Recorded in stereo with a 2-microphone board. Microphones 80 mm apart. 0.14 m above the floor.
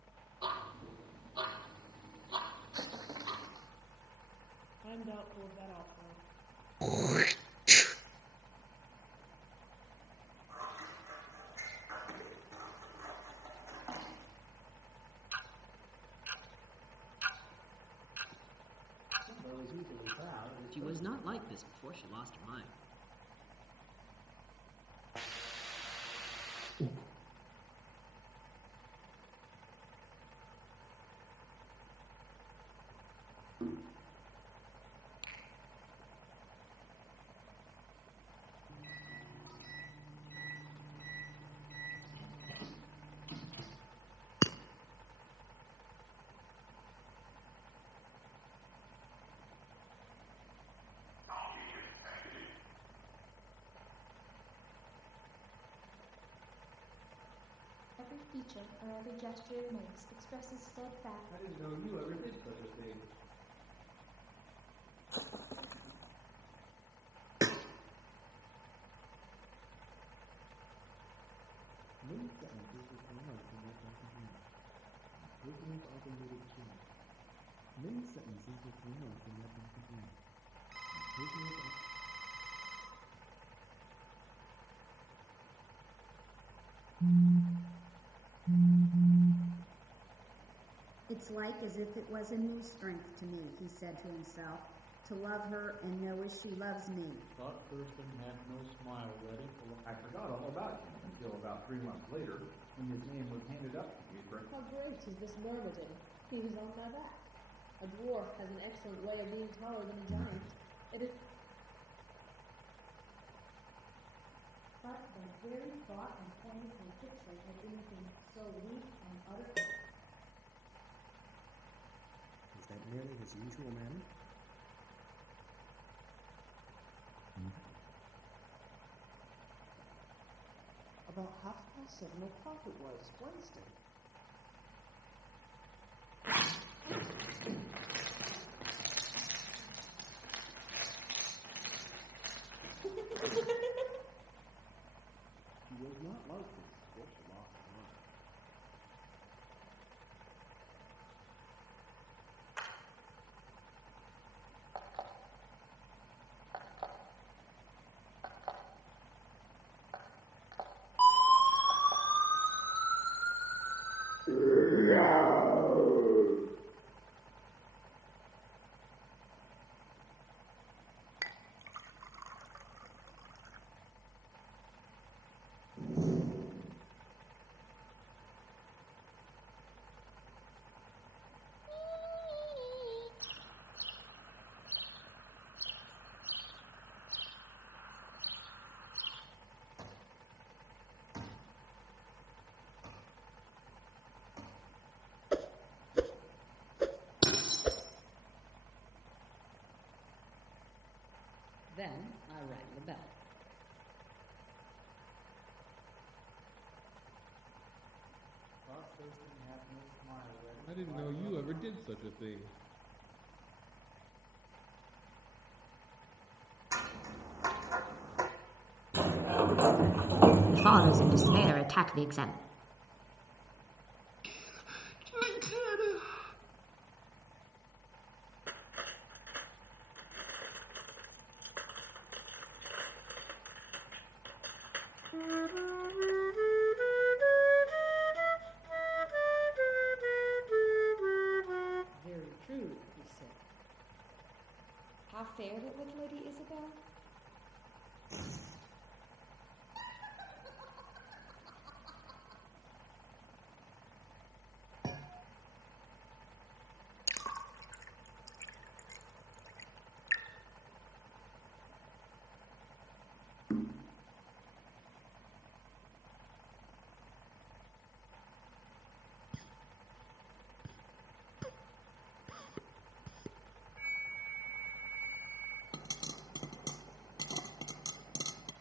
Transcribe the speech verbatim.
I'm doubtful of that also. She was not like this before she lost her mind. Every feature or every gesture it makes expresses steadfast. I didn't know you ever did such a thing. It's like as if it was a new strength to me, he said to himself, to love her and know as she loves me. Thought Thurston had no smile ready. Well, I forgot all about him until about three months later, when his name was handed up to me for... How great is this Myrmidon? He was on my back. A dwarf has an excellent way of being taller than a giant. It is... But the very thought and points and picture had anything so weak and utter... Is that merely his usual manner? Hmm. About half past seven o'clock it was, Wednesday. She was not like this before she lost her mind. Then I rang the bell. I didn't know you ever did such a thing. Fathers in despair attack the examiner. Very true, he said. How fared it with Lady Isabel?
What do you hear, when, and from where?
0.4 s ticking: 70° right (ahead or behind), 3.5 m
2.7 s an explosion: 55° right (ahead or behind), 3.5 m
4.8 s a woman speaking: 20° left (ahead or behind), 3 m
6.8 s throat clearing: 5° right (ahead or behind), 0.6 m
10.5 s scissors: 35° right (ahead or behind), 6.5 m
15.3 s ticking: 20° right (ahead or behind), 1.1 m
19.3 s a man speaking: 60° right (ahead or behind), 6.5 m
20.7 s a man speaking: 10° right (ahead or behind), 1.8 m
25.1 s a hiss: centre (ahead or behind), 5 m
26.8 s breathing: 5° left (ahead or behind), 1.7 m
33.6 s knocking: 75° right (ahead or behind), 4.5 m
35.2 s a finger snap: 70° left (ahead or behind), 4 m
38.7 s a microwave: 20° left (ahead or behind), 3.5 m
44.4 s breaking glass: 45° left (ahead or behind), 0.5 m
51.2 s whispering: 25° right (ahead or behind), 7 m
58.0 s a woman speaking: 10° left (ahead or behind), 5.5 m
61.3 s a man speaking: 25° left (ahead or behind), 6.5 m
65.1 s an explosion: 40° left (ahead or behind), 0.8 m
67.4 s a snare drum: 45° right (ahead or behind), 1.7 m
72.0 s a man speaking: 15° left (ahead or behind), 4 m
77.8 s a man speaking: 35° left (ahead or behind), 2.5 m
80.7 s a phone ringing: 5° right (ahead or behind), 1.8 m
87.0 s a phone buzzing: 45° right (ahead or behind), 0.6 m
91.1 s a woman speaking: 40° right (ahead or behind), 2 m
97.4 s a man speaking: 15° left (ahead or behind), 4.5 m
99.8 s a man speaking: 15° left (ahead or behind), 6.5 m
104.5 s a woman speaking: 60° right (ahead or behind), 3.5 m
110.1 s breathing: 5° right (ahead or behind), 1.3 m
114.8 s a woman speaking: 25° left (ahead or behind), 6 m
119.6 s a piano: 5° left (ahead or behind), 1.0 m
122.5 s a man speaking: 40° right (ahead or behind), 2 m
127.3 s breathing: 20° right (ahead or behind), 1.6 m
131.1 s a woman speaking: 50° right (ahead or behind), 4.5 m
136.2 s a zipper: 20° right (ahead or behind), 6 m
142.8 s laughter: 5° right (ahead or behind), 5 m
145.7 s a man speaking: 20° left (ahead or behind), 3 m
152.6 s a clap: 5° left (ahead or behind), 8 m
154.8 s an alarm clock: 65° right (ahead or behind), 4.5 m
161.0 s a siren: 25° left (ahead or behind), 8 m; by 164.2 s 30° left (ahead or behind), 9.5 m
164.3 s a scream: 60° left (ahead or behind), 3 m
171.2 s a clink: 40° right (ahead or behind), 0.9 m
175.8 s a door slam: 55° right (ahead or behind), 3.5 m
181.7 s singing: 70° left (ahead or behind), 1.2 m
183.2 s a bird: 30° right (ahead or behind), 1.9 m
189.8 s an alarm clock: 45° right (ahead or behind), 6 m
195.3 s a whoosh: 10° right (ahead or behind), 0.7 m
197.2 s keys jangling: 70° left (ahead or behind), 3 m
201.7 s a man speaking: 15° right (ahead or behind), 3 m
208.7 s a man speaking: 45° right (ahead or behind), 6.5 m
210.7 s a man speaking: 10° left (ahead or behind), 1.6 m
216.7 s scissors: 45° right (ahead or behind), 1.8 m
218.9 s a sliding door: 30° right (ahead or behind), 1.2 m
220.5 s a woman speaking: centre (ahead or behind), 1.5 m
224.2 s a sneeze: 15° right (ahead or behind), 1.2 m
228.5 s cutlery clinking: 25° right (ahead or behind), 0.8 m
235.1 s a flute: 5° left (ahead or behind), 0.6 m
241.9 s a woman speaking: centre (ahead or behind), 3.5 m
245.1 s a woman speaking: 5° left (ahead or behind), 3.5 m
248.1 s tearing paper: 35° right (ahead or behind), 4 m
249.8 s laughter: 50° right (ahead or behind), 5 m
254.8 s a thud: 70° right (ahead or behind), 1.1 m
257.1 s a splash: 45° left (ahead or behind), 1.0 m
263.5 s knocking: 50° left (ahead or behind), 1.9 m
269.3 s a pop: 15° right (ahead or behind), 0.7 m
273.8 s a flute: 25° right (ahead or behind), 1.6 m
275.7 s a pop: 65° left (ahead or behind), 0.9 m